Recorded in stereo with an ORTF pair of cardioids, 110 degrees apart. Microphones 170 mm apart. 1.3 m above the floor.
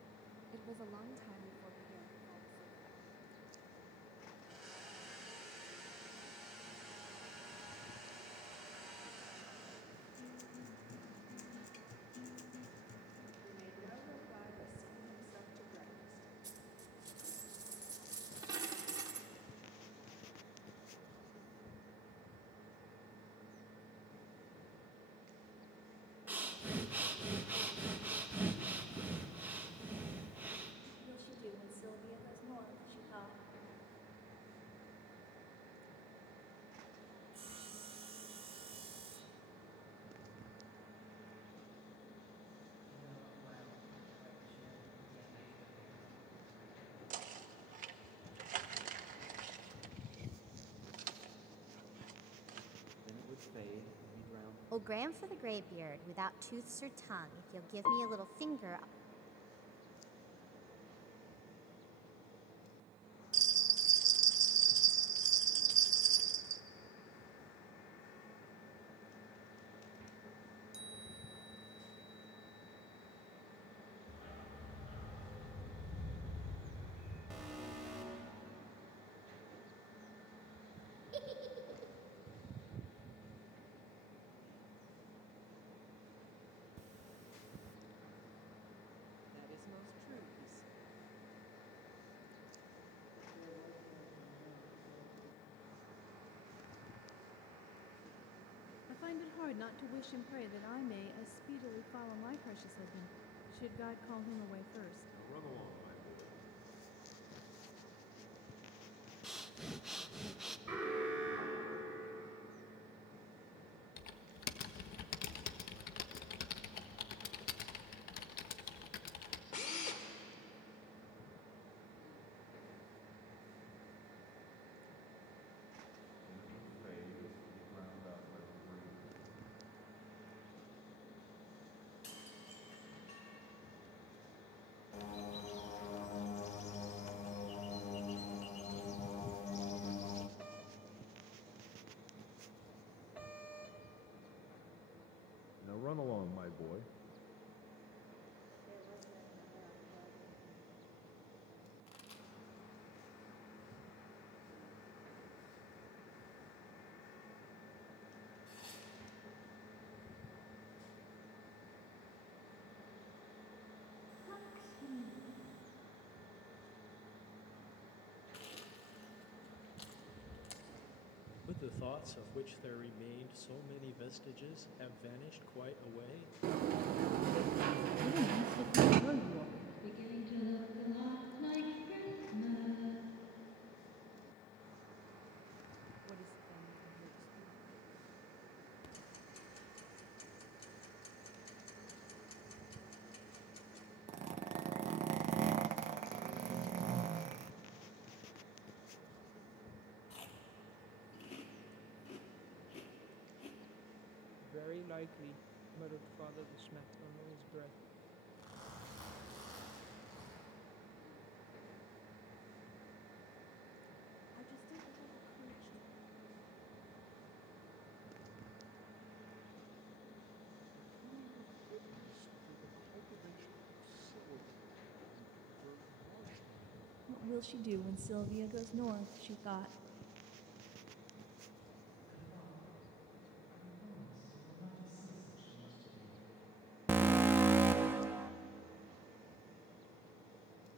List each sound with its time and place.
0.5 s a woman speaking: 30° right, 1.0 m; by 3.1 s 5° right, 3.5 m
4.4 s a blender: straight ahead, 5.5 m
9.9 s a guitar: 50° left, 1.4 m
13.4 s a woman speaking: straight ahead, 3.5 m
16.4 s a dropped coin: 25° right, 1.8 m
26.3 s breathing: 10° right, 1.9 m
30.9 s a woman speaking: 10° left, 4 m
37.3 s sawing: 35° right, 1.1 m
42.9 s a man speaking: straight ahead, 10 m
47.1 s knocking: 50° right, 0.9 m
53.0 s a man speaking: 35° right, 2 m
54.7 s a woman speaking: 15° right, 0.6 m
57.9 s a piano: 35° left, 0.6 m
63.3 s a bell: 50° right, 0.5 m
70.7 s a chime: 5° right, 1.1 m
74.1 s a dog barking: 40° left, 6 m
77.3 s an alarm: 5° right, 4.5 m
81.1 s a giggle: 40° right, 2.5 m
86.8 s cutlery clinking: 45° right, 1.1 m
89.3 s a woman speaking: 45° right, 1.4 m
93.1 s a woman speaking: 60° left, 2.5 m
98.9 s a woman speaking: 65° left, 0.6 m
105.1 s a man speaking: 65° left, 3 m
109.2 s breathing: 5° right, 1.0 m
110.7 s an alarm: 5° right, 7.5 m
114.0 s typing on a keyboard: 60° left, 1.2 m
119.5 s a drill: 50° left, 2.5 m
126.2 s a man speaking: 5° left, 6.5 m
132.0 s dishes clattering: 45° left, 7 m
134.9 s a bird: 45° left, 1.1 m
140.4 s a doorbell: 10° right, 1.9 m
145.6 s a man speaking: 65° left, 0.6 m
148.5 s a woman speaking: 15° right, 3 m
151.9 s a pop: 35° left, 2.5 m
158.5 s tearing paper: 30° left, 5 m
164.1 s a child speaking: 15° left, 6.5 m
168.3 s chewing: 35° left, 1.8 m
171.5 s a man speaking: 50° left, 1.2 m
176.4 s a sliding door: 60° right, 0.9 m
178.0 s a woman speaking: 5° right, 1.9 m
179.6 s singing: 60° left, 6 m
186.1 s a woman speaking: 60° right, 1.1 m
188.8 s ticking: 35° left, 3.5 m
194.1 s a zipper: 45° right, 0.7 m
200.1 s chewing: 40° left, 3 m
204.4 s a woman speaking: 35° right, 0.6 m
208.4 s a zipper: 25° left, 7 m
214.3 s a woman speaking: 45° left, 2.5 m
220.8 s a man speaking: 65° right, 1.6 m
227.1 s a woman speaking: 50° right, 0.5 m
232.1 s a woman speaking: 25° left, 8.5 m
236.9 s an alarm: 10° right, 0.9 m